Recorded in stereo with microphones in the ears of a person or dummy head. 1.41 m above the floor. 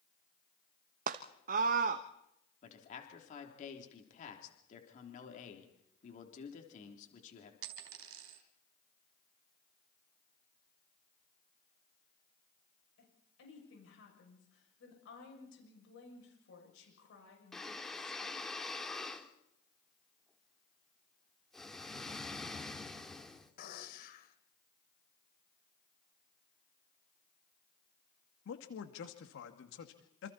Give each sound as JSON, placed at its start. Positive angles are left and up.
{"t": 1.1, "sound": "a scream", "side_deg": -50, "distance_m": 1.2}
{"t": 2.6, "sound": "a man speaking", "side_deg": 50, "distance_m": 3.0}
{"t": 7.6, "sound": "a dropped coin", "side_deg": -75, "distance_m": 3.5}
{"t": 13.0, "sound": "a woman speaking", "side_deg": 80, "distance_m": 7.0}
{"t": 17.5, "sound": "breathing", "side_deg": 5, "distance_m": 1.7}
{"t": 23.6, "sound": "a gunshot", "side_deg": 55, "distance_m": 2.0}
{"t": 28.4, "sound": "a man speaking", "side_deg": 75, "distance_m": 1.9}